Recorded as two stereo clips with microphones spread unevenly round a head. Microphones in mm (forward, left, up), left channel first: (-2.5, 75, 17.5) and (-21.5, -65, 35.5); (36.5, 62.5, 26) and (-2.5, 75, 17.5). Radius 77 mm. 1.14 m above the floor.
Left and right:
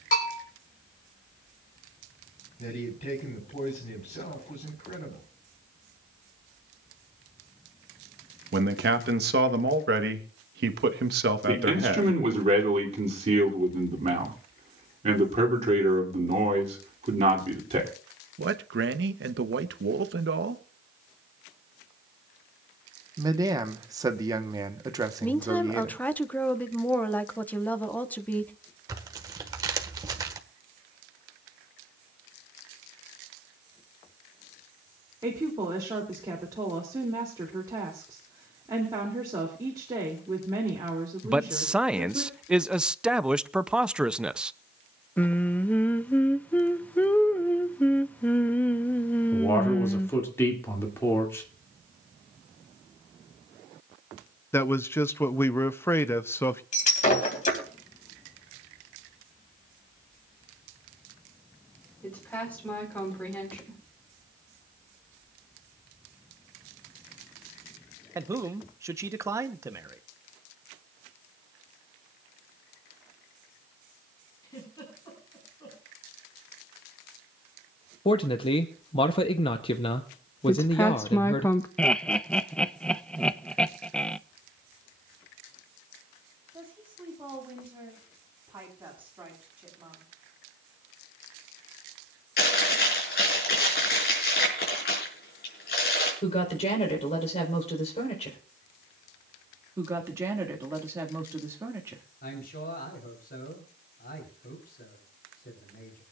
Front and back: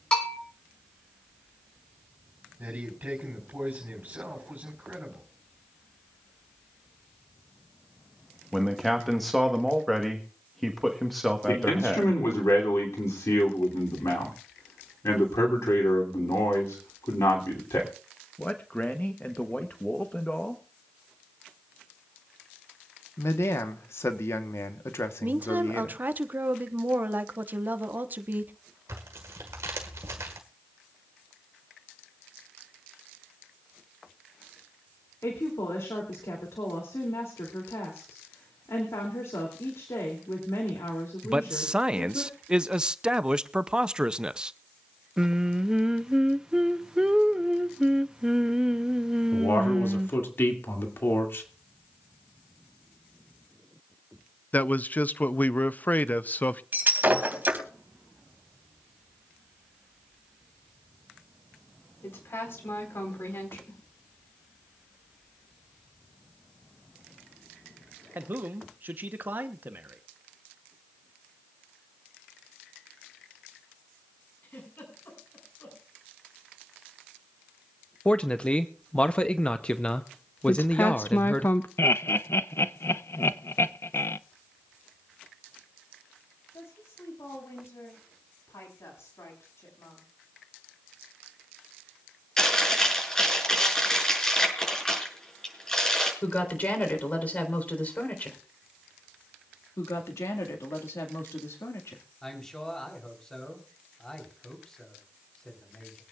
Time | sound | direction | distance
0.1 | a bell | 50° left | 5 m
2.6 | a man speaking | 120° left | 4.5 m
8.5 | a man speaking | 105° right | 1.2 m
11.5 | a man speaking | 50° right | 3 m
18.4 | a man speaking | 95° right | 0.9 m
23.2 | a man speaking | 30° right | 1.1 m
25.2 | a woman speaking | 155° left | 1.0 m
28.9 | tearing paper | 155° right | 1.4 m
35.2 | a woman speaking | 30° right | 3 m
41.2 | a man speaking | 170° left | 0.5 m
45.2 | singing | 135° left | 0.6 m
49.3 | a man speaking | 5° left | 2.5 m
54.5 | a man speaking | 25° left | 0.6 m
56.7 | breaking glass | 120° left | 3.5 m
62.0 | a woman speaking | straight ahead | 4 m
68.2 | a man speaking | 170° right | 0.9 m
74.4 | a giggle | 15° left | 6.5 m
78.0 | a man speaking | 50° left | 0.7 m
80.5 | a woman speaking | 15° left | 0.6 m
81.8 | laughter | straight ahead | 0.5 m
86.5 | a woman speaking | 20° right | 7 m
92.4 | chewing | 55° left | 5.5 m
96.2 | a woman speaking | 30° left | 4 m
99.8 | a woman speaking | 25° right | 2.0 m
102.2 | a man speaking | 60° left | 4 m